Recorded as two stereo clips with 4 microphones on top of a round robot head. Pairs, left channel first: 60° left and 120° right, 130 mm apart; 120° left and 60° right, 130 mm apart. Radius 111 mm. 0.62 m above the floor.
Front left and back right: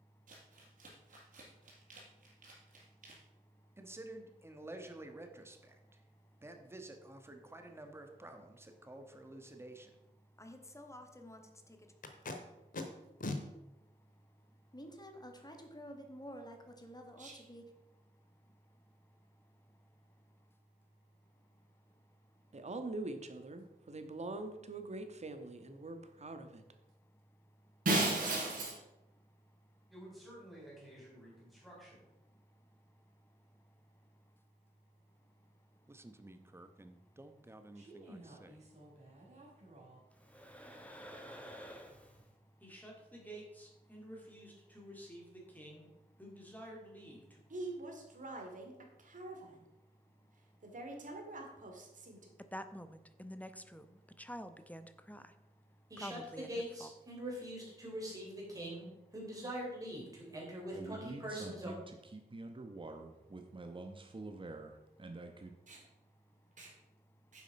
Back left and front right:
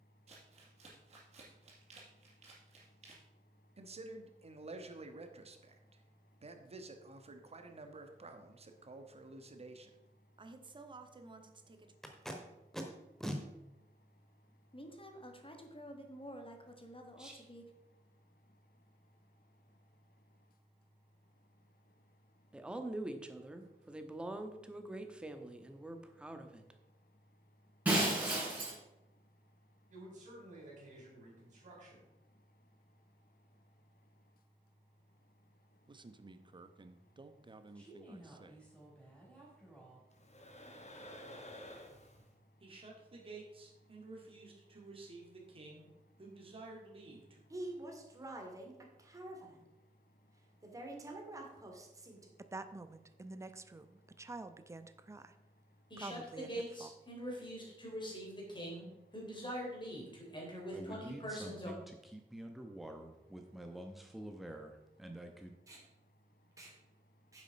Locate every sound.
0.3 s crumpling: 100° right, 3 m
3.8 s a man speaking: 55° right, 1.3 m
10.4 s a woman speaking: 10° right, 1.1 m
12.0 s tape being pulled: 35° left, 0.9 m
14.7 s a woman speaking: 105° left, 1.5 m
17.2 s whispering: 140° right, 2 m
22.5 s a woman speaking: 140° right, 1.1 m
27.9 s breaking glass: 135° right, 4 m
29.9 s a man speaking: 30° right, 4.5 m
35.9 s a man speaking: 65° right, 0.8 m
37.8 s a woman speaking: 155° right, 4 m
40.1 s breathing: 135° left, 1.4 m
42.6 s a man speaking: 20° right, 2 m
47.5 s a woman speaking: 120° right, 2 m
52.4 s a woman speaking: 10° right, 0.7 m
55.9 s a man speaking: 175° left, 3 m
60.7 s a man speaking: 145° right, 0.9 m
65.7 s tape being pulled: 120° right, 2.5 m